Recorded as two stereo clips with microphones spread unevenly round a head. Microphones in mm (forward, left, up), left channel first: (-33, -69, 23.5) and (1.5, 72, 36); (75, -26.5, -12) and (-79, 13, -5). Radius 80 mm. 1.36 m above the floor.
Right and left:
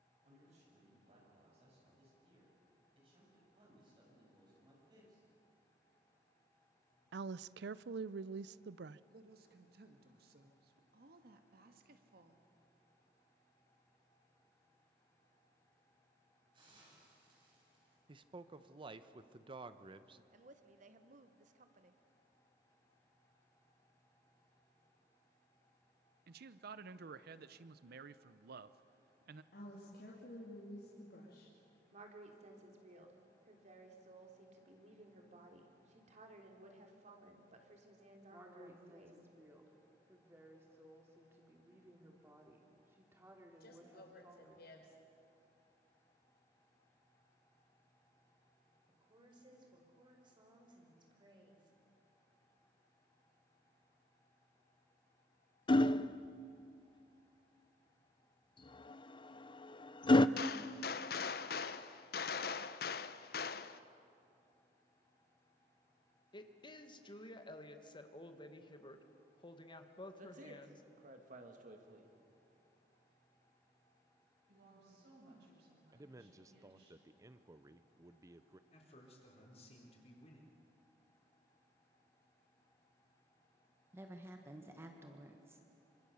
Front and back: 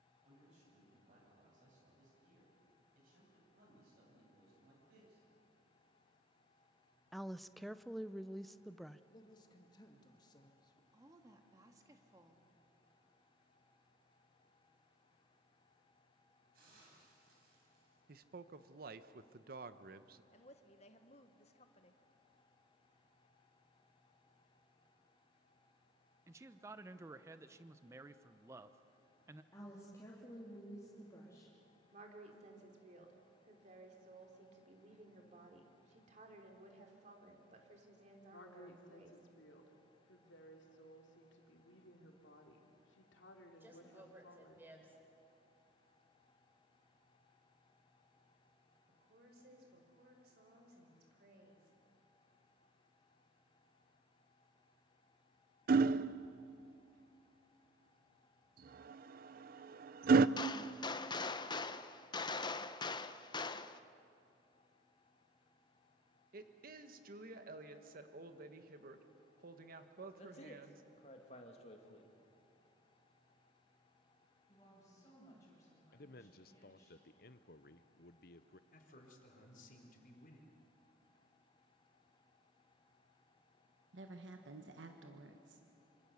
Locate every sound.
0.2 s a man speaking: 115° left, 10 m; by 5.2 s 140° left, 9 m
7.1 s a woman speaking: 75° left, 0.5 m
9.1 s a man speaking: 50° left, 2.0 m
10.9 s a woman speaking: 95° left, 1.9 m
16.5 s a hiss: 135° left, 8.5 m
18.1 s a man speaking: 135° left, 0.9 m
20.3 s a woman speaking: 35° left, 1.4 m
26.3 s a man speaking: 90° left, 0.8 m
29.5 s a woman speaking: 85° right, 3 m
31.9 s a woman speaking: 120° left, 3.5 m
38.3 s a woman speaking: straight ahead, 3 m
43.6 s a woman speaking: 115° right, 4.5 m
48.9 s a woman speaking: 135° left, 5 m
55.7 s hammering: 160° right, 0.6 m
60.4 s a gunshot: 80° right, 0.8 m
66.3 s a woman speaking: 160° right, 1.8 m
70.2 s a man speaking: 40° left, 2.5 m
74.5 s a woman speaking: 60° left, 9.5 m
75.9 s a man speaking: 5° left, 0.8 m
78.7 s a man speaking: 50° right, 4 m
83.9 s a woman speaking: 150° left, 1.7 m